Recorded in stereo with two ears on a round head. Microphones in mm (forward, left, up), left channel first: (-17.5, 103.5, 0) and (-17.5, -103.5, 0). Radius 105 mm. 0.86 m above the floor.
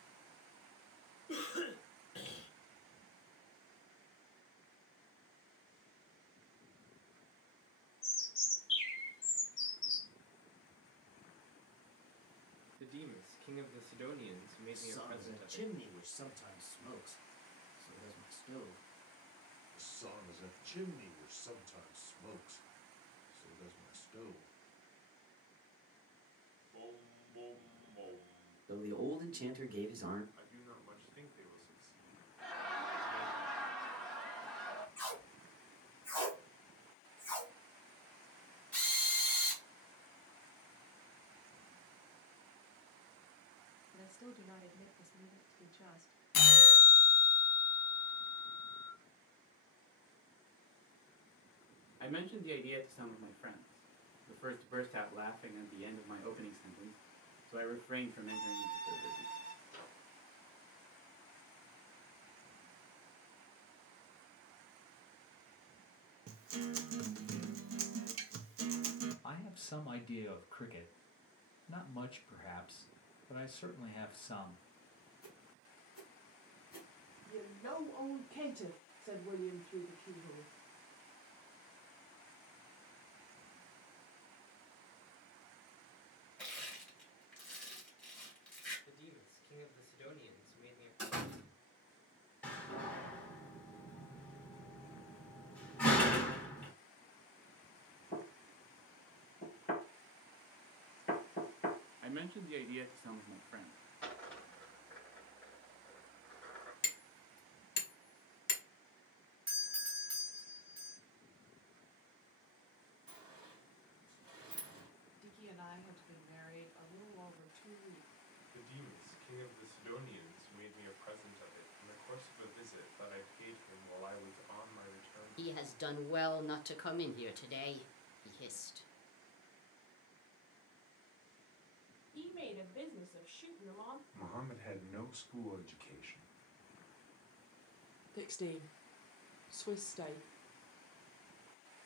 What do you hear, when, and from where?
1.3 s a cough: 25° left (ahead or behind), 0.8 m
8.0 s a bird: 25° left (ahead or behind), 1.7 m
12.8 s a man speaking: 45° right (ahead or behind), 0.7 m
14.7 s a man speaking: 20° left (ahead or behind), 3 m
19.7 s a man speaking: 10° right (ahead or behind), 1.4 m
26.7 s singing: 55° right (ahead or behind), 1.1 m
28.7 s a man speaking: 40° right (ahead or behind), 1.2 m
30.3 s a man speaking: centre (ahead or behind), 2.5 m
32.4 s laughter: centre (ahead or behind), 0.5 m
35.0 s tape being pulled: 10° left (ahead or behind), 1.7 m
38.7 s a drill: 5° left (ahead or behind), 1.0 m
43.9 s a woman speaking: 15° left (ahead or behind), 0.8 m
46.3 s a bell: 55° left (ahead or behind), 0.7 m
52.0 s a man speaking: 15° left (ahead or behind), 3 m
58.3 s a violin: 25° left (ahead or behind), 2 m
59.7 s a microwave: 30° left (ahead or behind), 2.5 m
66.3 s a guitar: 60° right (ahead or behind), 0.6 m
69.2 s a man speaking: 20° left (ahead or behind), 0.9 m
75.2 s a whoosh: 15° left (ahead or behind), 2.5 m
77.2 s a woman speaking: 5° left (ahead or behind), 1.8 m
86.4 s crushing: 5° left (ahead or behind), 2.5 m
88.9 s a man speaking: 25° left (ahead or behind), 3 m
91.0 s a door slam: 5° right (ahead or behind), 2.5 m
92.4 s a door slam: 5° left (ahead or behind), 1.4 m
98.1 s knocking: 35° left (ahead or behind), 2 m
102.0 s a man speaking: 50° right (ahead or behind), 0.6 m
104.0 s a dropped coin: 5° left (ahead or behind), 1.5 m
106.8 s hammering: 40° left (ahead or behind), 1.1 m
109.5 s a doorbell: 5° right (ahead or behind), 1.5 m
113.1 s a sliding door: 20° right (ahead or behind), 1.6 m
115.2 s a woman speaking: 5° left (ahead or behind), 1.2 m
118.5 s a man speaking: 10° right (ahead or behind), 1.8 m
125.4 s a woman speaking: 40° left (ahead or behind), 0.6 m
132.1 s a woman speaking: 5° left (ahead or behind), 3 m
134.1 s a man speaking: 10° left (ahead or behind), 3 m
138.1 s a woman speaking: 20° left (ahead or behind), 0.6 m